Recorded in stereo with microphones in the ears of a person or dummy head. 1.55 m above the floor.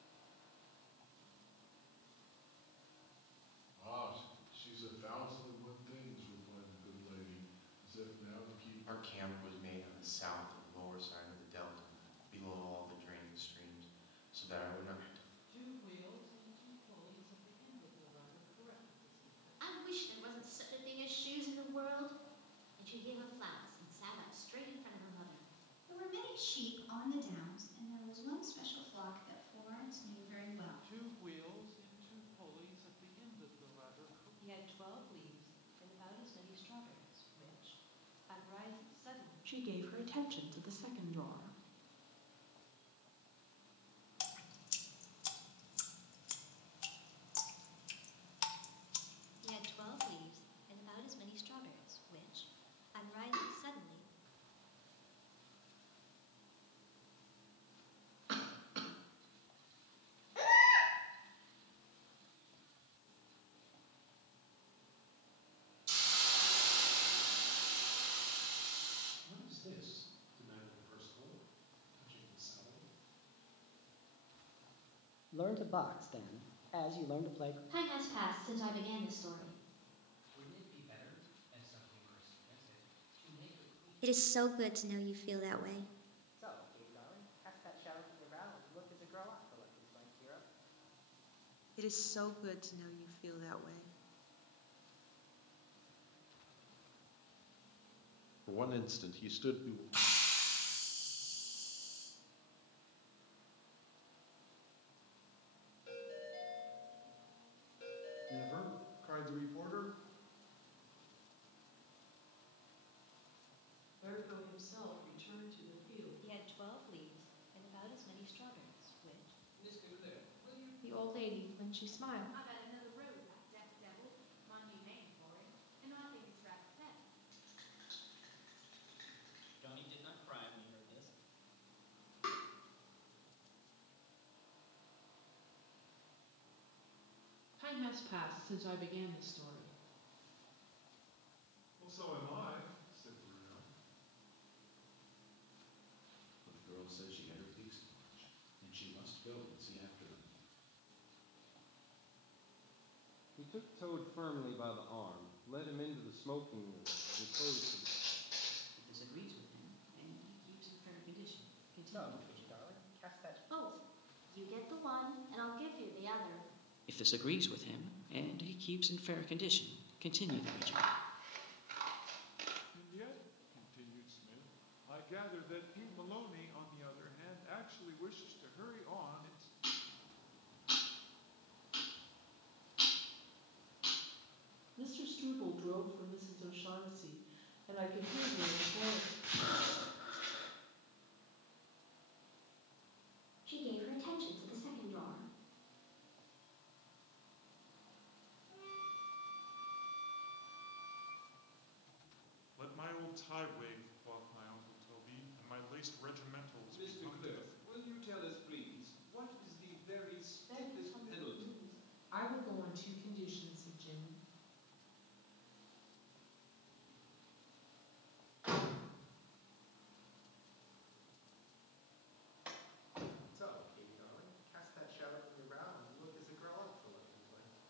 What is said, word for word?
Ah, she said thousand and one things replied the good lady, as if now to keep. Our camp was made on the south or lower side of the delta, below all the draining streams, so that I would not have to. Two wheels and two pulleys at the end of the ladder, corrected the seeker. I wish there wasn't such a thing as shoes in the world. And she gave up flowers and sat up straight in front of her mother. There were many sheep on the downs, and there was one special flock that Florence knew very well. Two wheels and two pulleys at the end of the ladder. He had twelve leaves and about as many strawberries, which, on rising suddenly, she gave her attention to the second drawer. He had twelve leaves and about as many strawberries, which, on rising suddenly, "What is this?" demanded Percival, touching the saddle. Learn to box, then, as you learn to play. Time has passed since I began this story. Wouldn't it be better, as somebody more suggested, to make a clean... It is so good to know you feel that way. So, baby darling, cast that shadow from your brow and look as a grow up, the luck is going to cheer up. It is so good to know you feel that way. For one instant, he stood be- Never, cried the reporter. Vertigo himself returned to the field. He had twelve leaves and about as many strawberries, which... Mister Clerk, will you... The old lady, when she smiled. I've had another road, that deaf devil. My new name for him. And I think it's rather clever. Johnny did not cry when he heard this. Time has passed since I began this story. Well, so am I, said Bruno. But the girl says she had her pigs to watch, and she must go and see after them. He took Toad firmly by the arm, led him into the smoking room, and closed the door. He disagrees with him, and he keeps in fair condition. Continue, so, baby darling, cast that... Both. You get the one, and I'll give you the other. If this agrees with him, and he keeps in fair condition, continue, Richard. And yet, continued Smith, I gather that Pete Maloney, on the other hand, actually wishes to hurry on its... Mister Struble drove for Missus O'Shaughnessy, and I could hear him in the forest. She gave her attention to the second drawer. Let my old tie wave, quoth my Uncle Toby, and my laced regimentals... Mister Clerk, will you tell us, please, what is the very stiffest penalty? I will go on two conditions, said Jimmy. So, baby darling, cast that shadow from your brow and look as a grow up, the luck is going.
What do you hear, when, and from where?
3.8 s a man speaking: 5° right (ahead or behind), 3 m; by 8.8 s 55° left (ahead or behind), 2.5 m
8.9 s a man speaking: 50° left (ahead or behind), 3 m
15.5 s a man speaking: 50° left (ahead or behind), 2 m
19.6 s a woman speaking: 70° right (ahead or behind), 1.8 m
25.9 s a woman speaking: 55° left (ahead or behind), 4 m
30.8 s a man speaking: 5° right (ahead or behind), 1.1 m
34.4 s a woman speaking: centre (ahead or behind), 1.5 m
39.5 s a woman speaking: 80° right, 1.1 m
44.2 s dripping: 65° left (ahead or behind), 0.6 m
49.4 s a woman speaking: 65° left (ahead or behind), 1.0 m
53.3 s tapping: 55° right (ahead or behind), 2 m
58.3 s a cough: 55° right (ahead or behind), 1.1 m
60.4 s a baby crying: 35° left (ahead or behind), 2.5 m
65.9 s a hiss: 90° right, 1.8 m
69.2 s a man speaking: 20° right (ahead or behind), 2.5 m
75.3 s a man speaking: 25° left (ahead or behind), 0.6 m
77.7 s a woman speaking: 20° right (ahead or behind), 1.6 m
80.3 s a man speaking: 20° right (ahead or behind), 3 m
84.0 s a woman speaking: 45° right (ahead or behind), 0.5 m
86.4 s a man speaking: 15° left (ahead or behind), 1.2 m
91.8 s a woman speaking: 70° left (ahead or behind), 0.5 m
98.5 s a man speaking: 65° left (ahead or behind), 0.5 m
99.9 s a hiss: 5° left (ahead or behind), 1.1 m
105.9 s a ringtone: 80° left, 2.5 m
108.3 s a man speaking: 55° left (ahead or behind), 1.7 m
114.0 s a woman speaking: 70° left (ahead or behind), 4.5 m
116.2 s a woman speaking: 30° left (ahead or behind), 1.0 m
119.4 s a man speaking: 85° left, 3 m
120.8 s a woman speaking: 65° left (ahead or behind), 1.3 m
122.3 s a woman speaking: 55° right (ahead or behind), 1.1 m
127.3 s a finger snap: 10° left (ahead or behind), 2.5 m
129.6 s a man speaking: 65° left (ahead or behind), 1.4 m
132.2 s tapping: 45° left (ahead or behind), 1.4 m
137.6 s a woman speaking: 50° right (ahead or behind), 0.9 m
141.8 s a man speaking: 55° left (ahead or behind), 2.5 m
146.4 s a man speaking: 50° left (ahead or behind), 2 m
153.4 s a man speaking: 10° left (ahead or behind), 0.5 m
156.8 s footsteps: 45° left (ahead or behind), 3 m; by 158.7 s 50° left (ahead or behind), 2.5 m
158.8 s a man speaking: 80° right, 1.1 m
161.9 s a man speaking: centre (ahead or behind), 1.4 m
163.5 s a woman speaking: 75° right (ahead or behind), 1.7 m
166.9 s a man speaking: 35° left (ahead or behind), 0.7 m
170.3 s scissors: 35° right (ahead or behind), 0.5 m
172.7 s a man speaking: 45° left (ahead or behind), 0.9 m
179.6 s ticking: 20° left (ahead or behind), 1.4 m
184.8 s a woman speaking: 30° right (ahead or behind), 1.1 m
188.0 s crumpling: 5° right (ahead or behind), 0.9 m
189.3 s breathing: 55° left (ahead or behind), 1.2 m
193.5 s a woman speaking: 70° left (ahead or behind), 3.5 m
198.5 s a flute: 75° left (ahead or behind), 4.5 m
202.6 s a man speaking: 70° left (ahead or behind), 1.2 m
206.6 s a man speaking: 85° left, 2 m
210.5 s a woman speaking: 10° right (ahead or behind), 3 m
212.1 s a woman speaking: 65° left (ahead or behind), 1.9 m
218.4 s a door slam: 5° right (ahead or behind), 1.2 m
223.3 s a man speaking: 80° left, 2 m